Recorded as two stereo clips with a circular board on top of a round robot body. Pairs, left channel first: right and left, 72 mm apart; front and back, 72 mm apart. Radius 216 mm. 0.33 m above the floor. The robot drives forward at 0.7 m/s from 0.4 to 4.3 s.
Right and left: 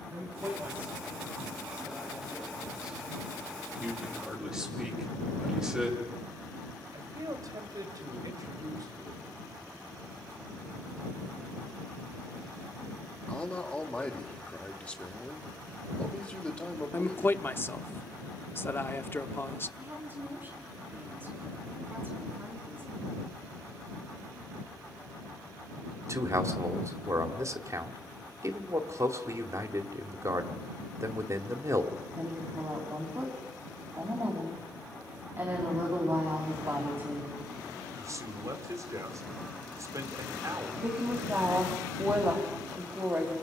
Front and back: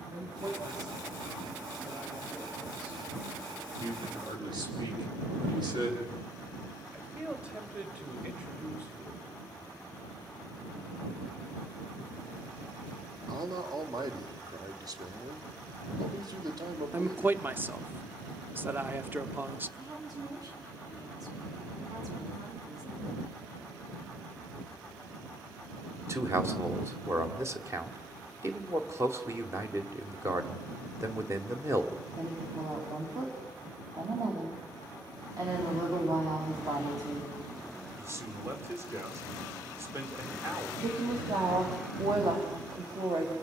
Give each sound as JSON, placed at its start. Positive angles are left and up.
{"t": 0.1, "sound": "a man speaking", "azimuth_deg": 150, "distance_m": 3.5}
{"t": 3.8, "sound": "a man speaking", "azimuth_deg": 170, "distance_m": 7.0}
{"t": 6.9, "sound": "a man speaking", "azimuth_deg": 105, "distance_m": 2.0}
{"t": 13.3, "sound": "a man speaking", "azimuth_deg": -160, "distance_m": 2.5}
{"t": 16.9, "sound": "a man speaking", "azimuth_deg": -130, "distance_m": 1.1}
{"t": 19.8, "sound": "a woman speaking", "azimuth_deg": 150, "distance_m": 7.5}
{"t": 26.0, "sound": "a man speaking", "azimuth_deg": 130, "distance_m": 2.0}
{"t": 32.2, "sound": "a woman speaking", "azimuth_deg": 145, "distance_m": 5.0}
{"t": 38.0, "sound": "a man speaking", "azimuth_deg": 130, "distance_m": 3.0}
{"t": 40.8, "sound": "a woman speaking", "azimuth_deg": 155, "distance_m": 3.5}